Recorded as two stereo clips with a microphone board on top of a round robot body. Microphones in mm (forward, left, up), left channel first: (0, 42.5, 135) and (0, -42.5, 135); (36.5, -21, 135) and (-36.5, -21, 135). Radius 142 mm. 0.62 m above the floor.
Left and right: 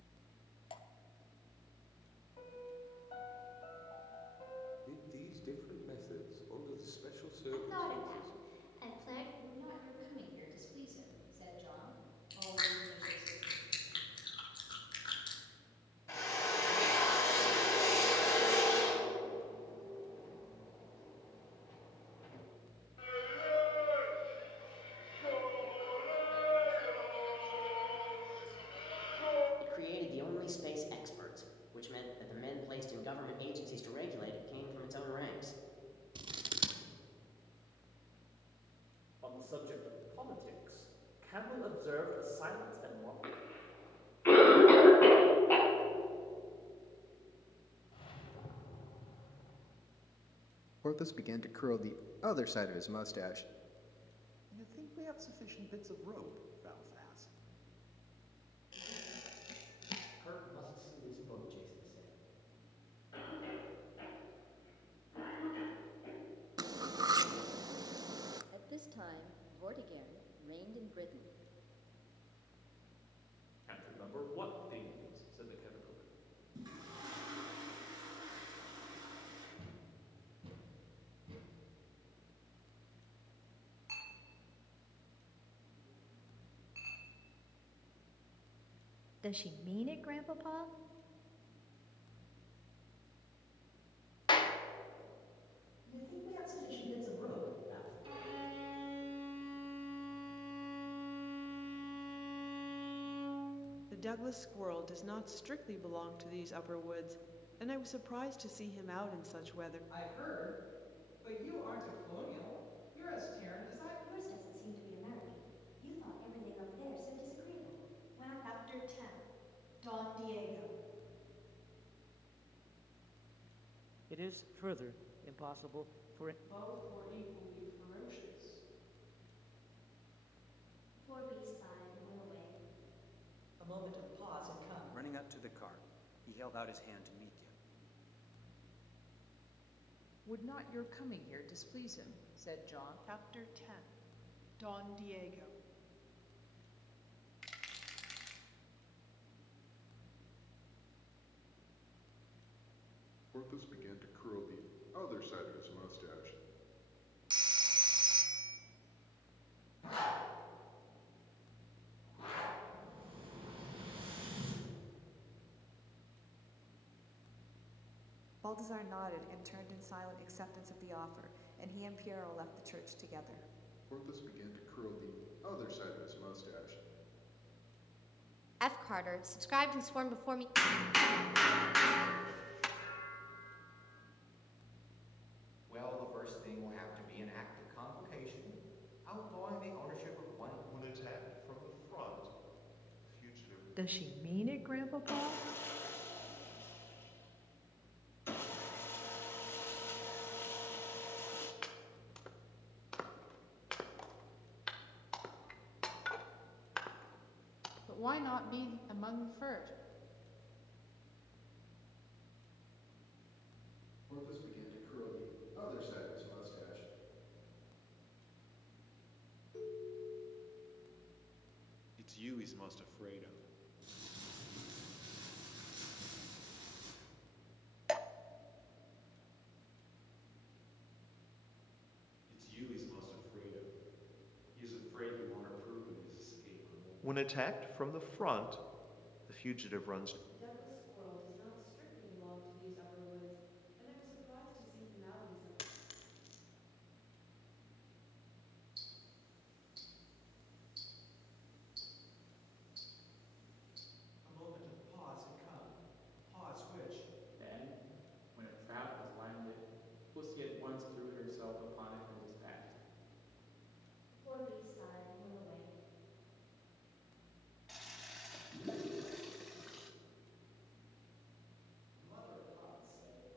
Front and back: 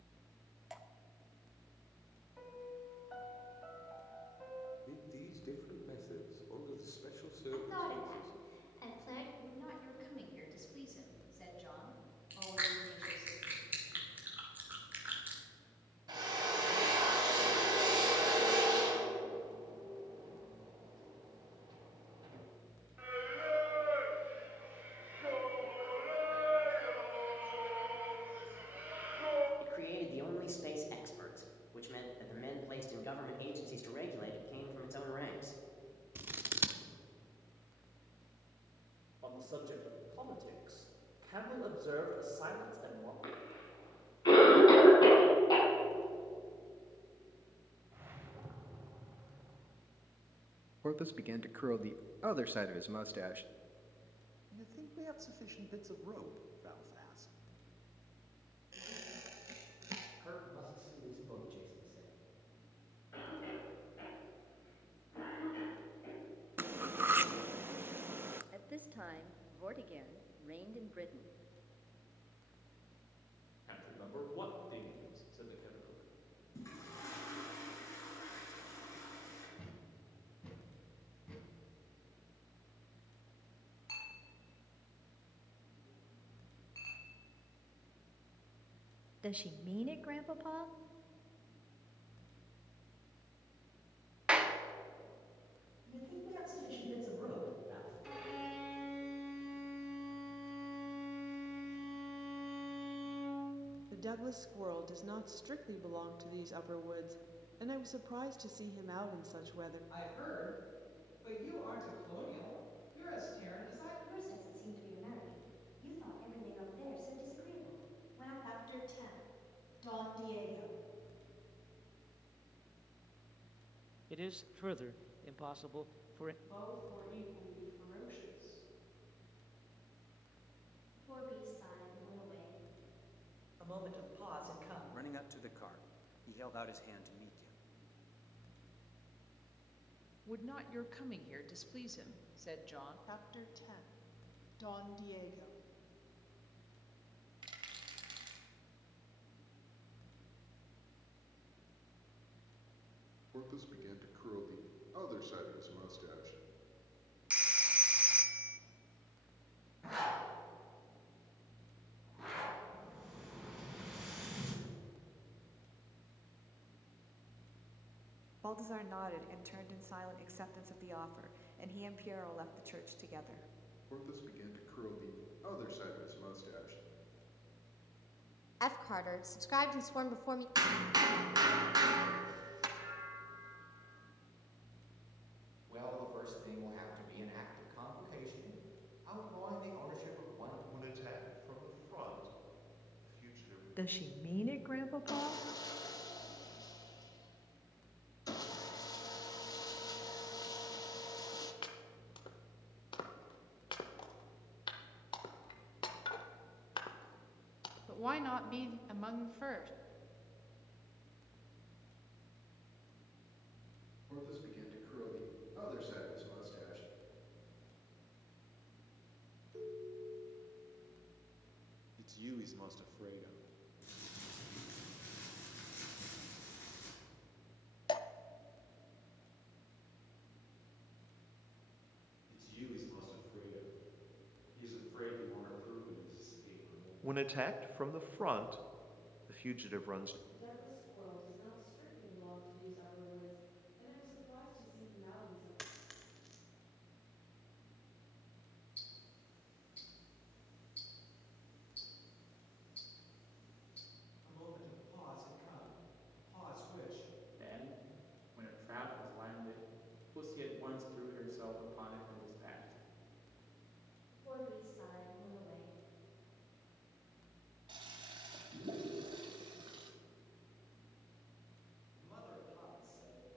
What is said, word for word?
With these different methods under the special I thought it circumstances, had flagged me. Not your coming here displease him, said John, always beginning to speak. It created the only space experts, which meant that the men placed in government agencies to regulate it came from its own ranks. On the subject of politics, Campbell observed a silence and moral... Porthos began to curl the other side of his mustache. You think we have sufficient bits of rope? Ralph asked. Kurt must see this book, Jason said. At this time, Vortigern reigned in Britain. Can't remember what thing is, said the cabin cook. Does she mean it, Grandpapa? You think we have sufficient bits of rope, Ralph? The Douglas squirrel does not strictly belong to these upper woods, and I was surprised to see him out in such weather. I've heard, but you aren't a colonial. You're as Terran as I... Yours doesn't seem to be American. You thought everything up there so disagreeable. Well, Chapter ten. Don Diego. It is further impossible for it. Both were equally ferocious. The poor beast sighed and went away. A moment of pause had come. Running up to the car, he held out his hand to meet him. Would not your coming here displease him, said John. Chapter ten. Don Diego. Porthos began to curl the other side of his mustache. Balthazar nodded and turned in silent acceptance of the offer, and he and Piero left the church together. Porthos began to curl the other side of his mustache. F. Carter, subscribed and sworn before me. Well, the first thing will have to be an act of convocation, outlawing the ownership of one... When attacked from the front, fugitive... Does she mean it, Grandpapa? But why not be among the first? Porthos began to curl the other side of his mustache. It's you he's most afraid of. It's you he's most afraid of. He's afraid you won't approve of his escape. When attacked from the front, the fugitive runs... The Douglas squirrel does not strictly belong to these upper woods, and I was surprised to see him out in such... A moment of pause had come, a pause which... Then, when a trap was landed, Pussy at once threw herself upon it and dispatched it. The poor beast sighed and went away. The mother of Hans said,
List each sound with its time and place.
0.7 s dripping: 95° left, 0.8 m
2.4 s a piano: 90° left, 1.7 m
4.9 s a man speaking: 45° left, 2 m
7.5 s a woman speaking: 45° left, 3 m
9.4 s a woman speaking: 80° right, 6.5 m
12.3 s chewing: 115° left, 2.5 m
16.1 s a drill: 150° left, 2.5 m
23.0 s singing: 110° left, 1.6 m
29.6 s a man speaking: 50° left, 2.5 m
36.1 s scissors: 115° right, 0.8 m
39.2 s a man speaking: 150° right, 2.5 m
43.2 s a cough: 25° left, 6.5 m
47.9 s a whoosh: 115° left, 0.9 m
50.8 s a man speaking: 125° left, 0.7 m
54.5 s a man speaking: 140° right, 1.5 m
58.7 s a squeak: 125° left, 0.8 m
60.2 s a man speaking: 110° left, 3.5 m
63.1 s a cough: 55° left, 5.5 m
66.6 s cutlery clinking: 120° right, 0.6 m
68.5 s a woman speaking: 115° right, 1.1 m
73.7 s a man speaking: 35° left, 3 m
76.5 s a toilet flushing: 50° right, 3.5 m
79.6 s a thud: 75° right, 2.5 m
83.9 s a clink: 35° right, 3.5 m
89.2 s a woman speaking: 140° right, 1.0 m
94.3 s a clap: 105° left, 1.3 m
95.9 s a man speaking: 100° left, 6 m
98.0 s a violin: 90° right, 4.5 m
103.9 s a woman speaking: straight behind, 1.0 m
109.9 s a woman speaking: 40° left, 7 m
114.0 s a woman speaking: 75° left, 6.5 m
118.4 s a woman speaking: 15° right, 5.5 m
124.1 s a man speaking: 115° right, 0.6 m
126.4 s a woman speaking: 65° left, 5 m
130.9 s a woman speaking: 75° left, 7 m
133.6 s a man speaking: 115° right, 3 m
134.9 s a man speaking: 40° left, 1.0 m
140.3 s a woman speaking: 85° left, 1.3 m
143.1 s a woman speaking: 15° right, 1.2 m
147.4 s a rattle: 175° left, 1.3 m
153.3 s a man speaking: 150° left, 1.8 m
157.3 s a phone ringing: 110° right, 0.9 m
159.8 s a zipper: 90° left, 5.5 m
162.6 s an explosion: 95° right, 4 m
168.4 s a woman speaking: 130° right, 1.3 m
173.9 s a man speaking: 45° left, 2 m
178.6 s a woman speaking: 10° right, 1.0 m
180.6 s hammering: straight behind, 1.6 m
182.8 s a bell: 125° left, 2 m
185.7 s a man speaking: 165° left, 3.5 m
190.7 s a man speaking: 130° left, 3.5 m
193.8 s a woman speaking: 35° right, 1.2 m
195.1 s sawing: 30° left, 1.3 m
201.6 s chopping: 10° left, 0.7 m
207.9 s a woman speaking: 100° left, 1.4 m
214.1 s a man speaking: 90° left, 6.5 m
219.5 s a ringtone: 130° left, 2.5 m
222.0 s a man speaking: 175° right, 1.2 m
223.8 s crumpling: 60° right, 5 m
227.9 s dripping: 10° right, 0.5 m
232.3 s a man speaking: 5° left, 7 m
237.0 s a man speaking: 150° left, 0.9 m
240.3 s a woman speaking: 5° left, 3.5 m
245.6 s a dropped coin: 85° left, 0.5 m
248.8 s ticking: 70° right, 5.5 m
254.2 s a man speaking: 10° right, 7 m
257.4 s a man speaking: 125° right, 3 m
264.1 s a woman speaking: 60° left, 3 m
267.7 s a toilet flushing: straight behind, 0.8 m
271.9 s a man speaking: 85° right, 6.5 m